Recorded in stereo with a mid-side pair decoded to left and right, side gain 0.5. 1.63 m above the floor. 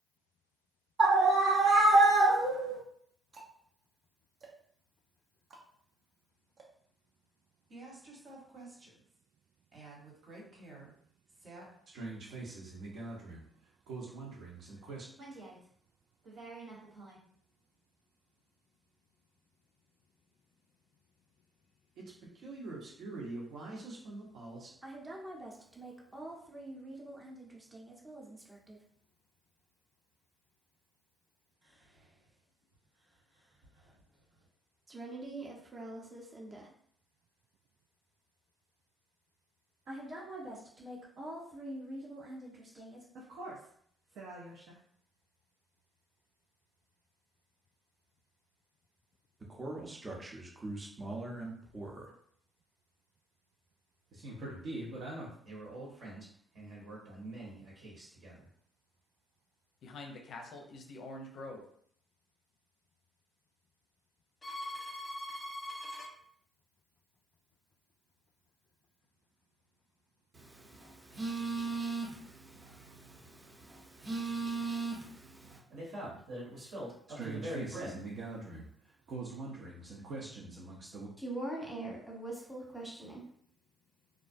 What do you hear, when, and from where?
1.0 s a scream: 30° right, 0.6 m; by 2.8 s 80° right, 1.4 m
3.3 s ticking: 45° right, 0.7 m
7.7 s a woman speaking: 50° right, 1.1 m
11.9 s a man speaking: 70° right, 1.0 m
15.2 s a woman speaking: 60° right, 1.2 m
22.0 s a man speaking: 65° right, 0.9 m
24.8 s a woman speaking: 20° right, 0.7 m
31.6 s whispering: 70° right, 1.6 m
34.9 s a woman speaking: 30° right, 0.7 m
39.9 s a woman speaking: 65° right, 1.4 m
43.1 s a woman speaking: 65° right, 0.5 m
49.4 s a man speaking: 20° right, 0.6 m
54.1 s a man speaking: 60° right, 0.6 m
55.5 s a man speaking: 60° right, 1.1 m
59.8 s a man speaking: 60° left, 0.5 m
64.4 s a violin: 20° left, 0.8 m
70.3 s a phone buzzing: 35° right, 0.8 m
75.7 s a man speaking: 65° right, 1.2 m
77.1 s a man speaking: 55° right, 0.5 m
81.2 s a woman speaking: 5° left, 1.1 m